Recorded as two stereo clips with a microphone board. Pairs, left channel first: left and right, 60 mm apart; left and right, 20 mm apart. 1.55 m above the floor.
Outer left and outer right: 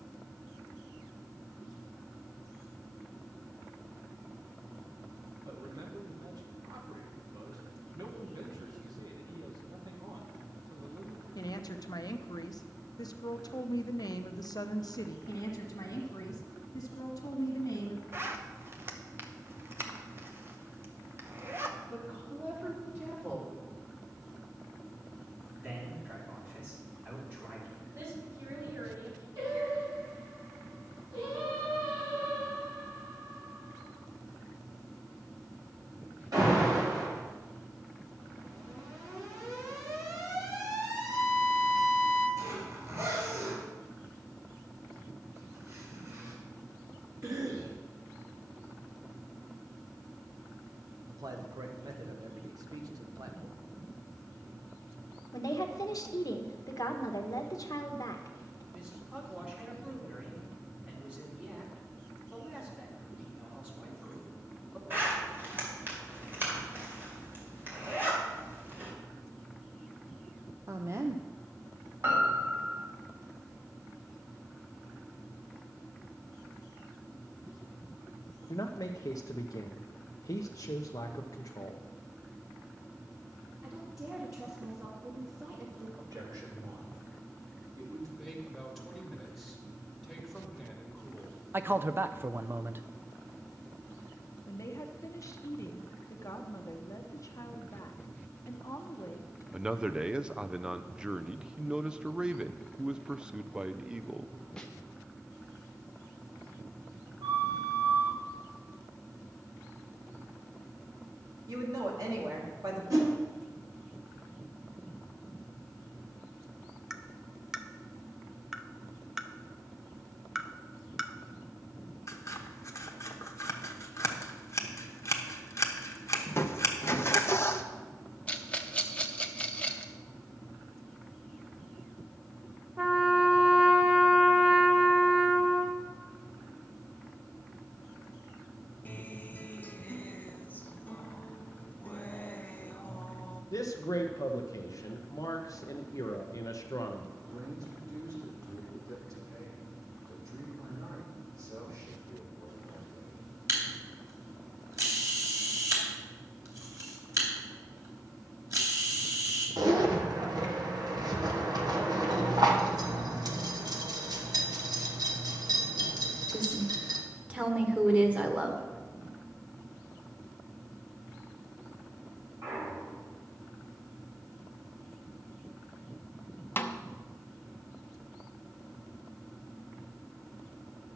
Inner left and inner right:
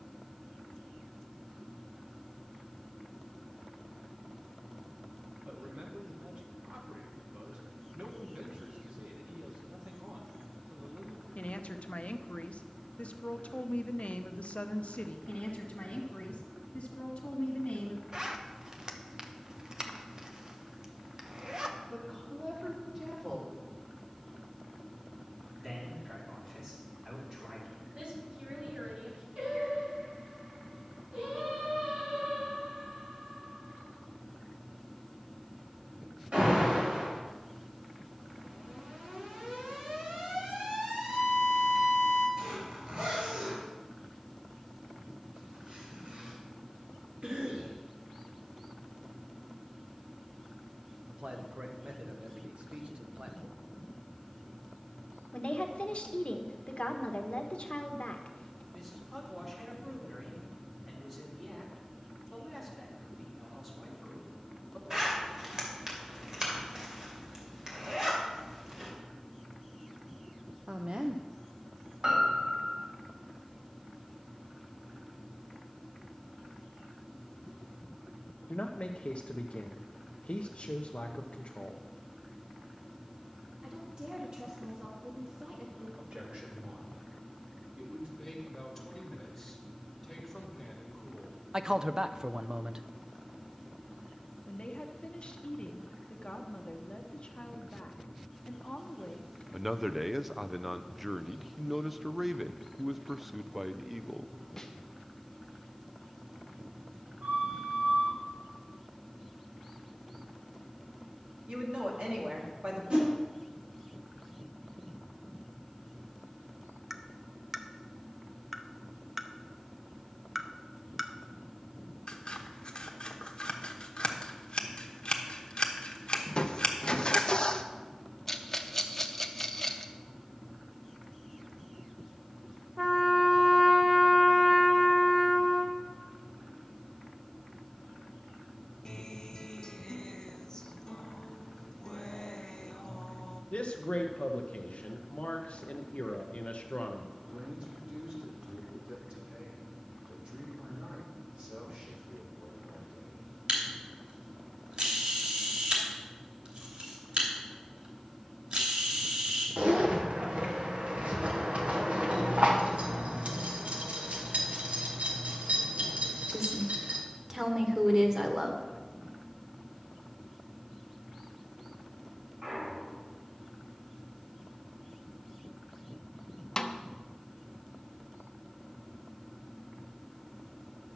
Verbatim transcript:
But remember the most operative was no one ventures to say that he has nothing on. In answer to my inquiries, this girl told me the name of the southern city. In answer to my inquiries, this girl told me the name of the clever devil. Then, cried Boniface, I will drag you. This hurdy-hurdy. Apply the correct method of every speech to the platform. When they had finished eating, the godmother led the child back. Missus Pugwash had a burglary and was in the act, the last act of being a housewife for Amen. Do not make haste to begin. Haste shows lack of control. I don't dare to trust myself within sight of you. Objection one. It would take about twenty minutes. Take from pen and cool. I called her back for one moment. When they had finished eating, the godmother led the child back, and on the way... Another day, as Avenant journeyed, he noticed a raven who was pursued by an eagle. You would know it anywhere by the... This great publication marks an era in astronomy. When introduced it to a bit today, the dream or night itself should be a world Listen, tell me who it is I love.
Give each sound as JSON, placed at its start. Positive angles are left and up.
{"t": 5.5, "sound": "a man speaking", "side_deg": -80, "distance_m": 1.9}
{"t": 11.3, "sound": "a woman speaking", "side_deg": 75, "distance_m": 0.8}
{"t": 15.3, "sound": "a woman speaking", "side_deg": 70, "distance_m": 1.5}
{"t": 18.1, "sound": "a zipper", "side_deg": -35, "distance_m": 0.9}
{"t": 21.9, "sound": "a woman speaking", "side_deg": -30, "distance_m": 3.5}
{"t": 25.6, "sound": "a man speaking", "side_deg": -30, "distance_m": 5.0}
{"t": 27.9, "sound": "a woman speaking", "side_deg": -50, "distance_m": 4.5}
{"t": 29.4, "sound": "singing", "side_deg": -70, "distance_m": 6.0}
{"t": 36.3, "sound": "an alarm", "side_deg": -80, "distance_m": 4.0}
{"t": 42.4, "sound": "a zipper", "side_deg": -50, "distance_m": 5.0}
{"t": 47.2, "sound": "a cough", "side_deg": -60, "distance_m": 2.5}
{"t": 51.1, "sound": "a man speaking", "side_deg": -70, "distance_m": 1.2}
{"t": 55.3, "sound": "a woman speaking", "side_deg": 70, "distance_m": 1.1}
{"t": 58.7, "sound": "a man speaking", "side_deg": -20, "distance_m": 3.0}
{"t": 64.9, "sound": "a zipper", "side_deg": -30, "distance_m": 2.5}
{"t": 70.7, "sound": "a woman speaking", "side_deg": -45, "distance_m": 0.6}
{"t": 72.0, "sound": "a piano", "side_deg": -45, "distance_m": 3.5}
{"t": 78.5, "sound": "a man speaking", "side_deg": 75, "distance_m": 0.7}
{"t": 83.6, "sound": "a woman speaking", "side_deg": -60, "distance_m": 2.0}
{"t": 86.0, "sound": "a man speaking", "side_deg": -70, "distance_m": 3.0}
{"t": 88.2, "sound": "a man speaking", "side_deg": 0, "distance_m": 2.5}
{"t": 91.5, "sound": "a man speaking", "side_deg": -35, "distance_m": 0.6}
{"t": 94.5, "sound": "a woman speaking", "side_deg": 55, "distance_m": 0.8}
{"t": 99.5, "sound": "a man speaking", "side_deg": -10, "distance_m": 0.5}
{"t": 104.6, "sound": "a snare drum", "side_deg": 15, "distance_m": 0.9}
{"t": 107.2, "sound": "a flute", "side_deg": -80, "distance_m": 3.5}
{"t": 111.5, "sound": "a woman speaking", "side_deg": -65, "distance_m": 2.5}
{"t": 112.9, "sound": "a whoosh", "side_deg": -60, "distance_m": 2.5}
{"t": 116.9, "sound": "tapping", "side_deg": -10, "distance_m": 0.6}
{"t": 122.1, "sound": "scissors", "side_deg": 50, "distance_m": 1.0}
{"t": 126.3, "sound": "crushing", "side_deg": 40, "distance_m": 0.7}
{"t": 128.3, "sound": "a rattle", "side_deg": 20, "distance_m": 0.8}
{"t": 132.8, "sound": "a trumpet", "side_deg": -15, "distance_m": 0.8}
{"t": 138.8, "sound": "a guitar", "side_deg": 25, "distance_m": 0.5}
{"t": 143.5, "sound": "a man speaking", "side_deg": 60, "distance_m": 0.7}
{"t": 147.1, "sound": "a man speaking", "side_deg": -60, "distance_m": 3.5}
{"t": 153.5, "sound": "a camera shutter", "side_deg": -55, "distance_m": 2.5}
{"t": 159.6, "sound": "a zipper", "side_deg": -85, "distance_m": 1.3}
{"t": 166.3, "sound": "a woman speaking", "side_deg": -25, "distance_m": 1.3}
{"t": 172.4, "sound": "a clunk", "side_deg": -55, "distance_m": 4.0}
{"t": 176.6, "sound": "a snare drum", "side_deg": 30, "distance_m": 0.6}